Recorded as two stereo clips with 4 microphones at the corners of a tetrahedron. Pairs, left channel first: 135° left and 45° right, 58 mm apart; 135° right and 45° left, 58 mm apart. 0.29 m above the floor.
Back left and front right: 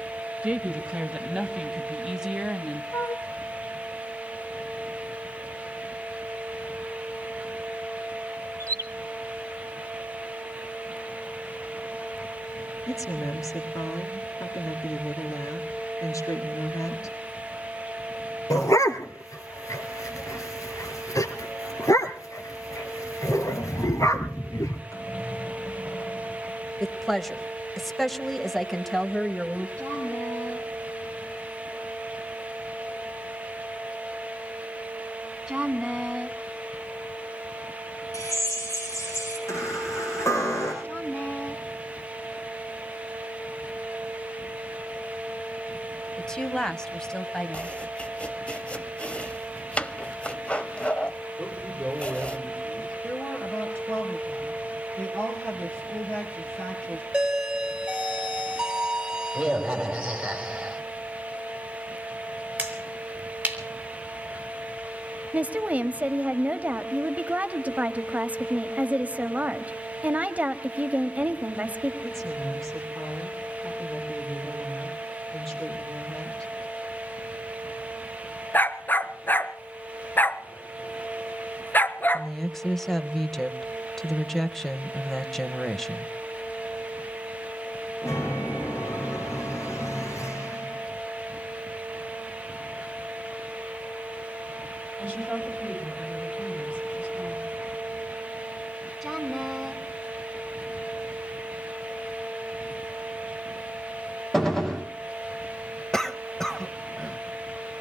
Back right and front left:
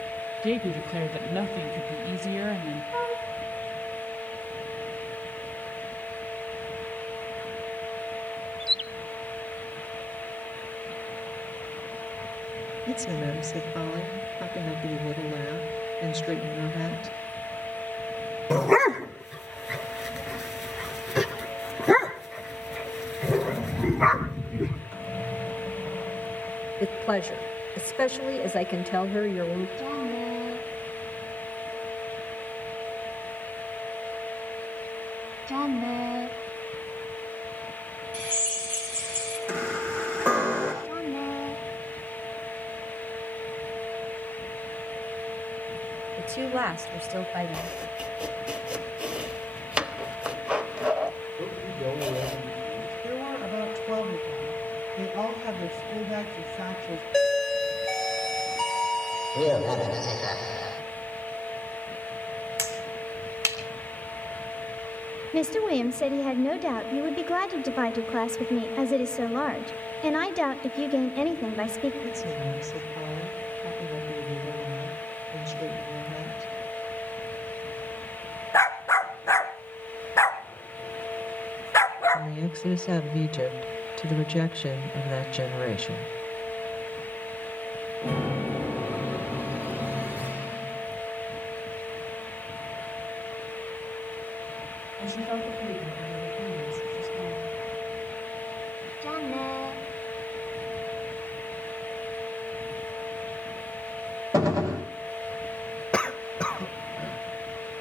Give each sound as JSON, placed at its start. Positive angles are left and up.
{"t": 0.4, "sound": "a woman speaking", "azimuth_deg": -5, "distance_m": 1.1}
{"t": 2.9, "sound": "a flute", "azimuth_deg": 100, "distance_m": 2.5}
{"t": 8.6, "sound": "a bird", "azimuth_deg": -50, "distance_m": 1.2}
{"t": 12.9, "sound": "a woman speaking", "azimuth_deg": 135, "distance_m": 4.0}
{"t": 18.5, "sound": "a dog barking", "azimuth_deg": 130, "distance_m": 1.9}
{"t": 24.9, "sound": "a squeak", "azimuth_deg": 100, "distance_m": 7.0}
{"t": 26.8, "sound": "a woman speaking", "azimuth_deg": -140, "distance_m": 1.2}
{"t": 29.8, "sound": "a woman speaking", "azimuth_deg": 70, "distance_m": 8.5}
{"t": 35.5, "sound": "a woman speaking", "azimuth_deg": 30, "distance_m": 2.5}
{"t": 38.1, "sound": "a drill", "azimuth_deg": 105, "distance_m": 9.5}
{"t": 39.5, "sound": "a chime", "azimuth_deg": 100, "distance_m": 10.0}
{"t": 40.8, "sound": "a woman speaking", "azimuth_deg": -170, "distance_m": 2.0}
{"t": 46.2, "sound": "a woman speaking", "azimuth_deg": 65, "distance_m": 1.4}
{"t": 47.5, "sound": "chopping", "azimuth_deg": 95, "distance_m": 0.7}
{"t": 51.4, "sound": "a man speaking", "azimuth_deg": 35, "distance_m": 10.0}
{"t": 53.0, "sound": "a woman speaking", "azimuth_deg": 65, "distance_m": 4.5}
{"t": 57.1, "sound": "a doorbell", "azimuth_deg": -65, "distance_m": 2.0}
{"t": 62.6, "sound": "a finger snap", "azimuth_deg": 20, "distance_m": 3.5}
{"t": 65.3, "sound": "a woman speaking", "azimuth_deg": -70, "distance_m": 1.1}
{"t": 72.0, "sound": "a woman speaking", "azimuth_deg": 50, "distance_m": 8.5}
{"t": 78.5, "sound": "a dog barking", "azimuth_deg": -170, "distance_m": 1.0}
{"t": 82.1, "sound": "a woman speaking", "azimuth_deg": -150, "distance_m": 0.9}
{"t": 88.0, "sound": "a chime", "azimuth_deg": 105, "distance_m": 4.5}
{"t": 95.0, "sound": "a woman speaking", "azimuth_deg": 25, "distance_m": 10.0}
{"t": 99.0, "sound": "a woman speaking", "azimuth_deg": -130, "distance_m": 1.6}
{"t": 104.3, "sound": "a gunshot", "azimuth_deg": 50, "distance_m": 4.0}
{"t": 105.9, "sound": "a cough", "azimuth_deg": -155, "distance_m": 1.0}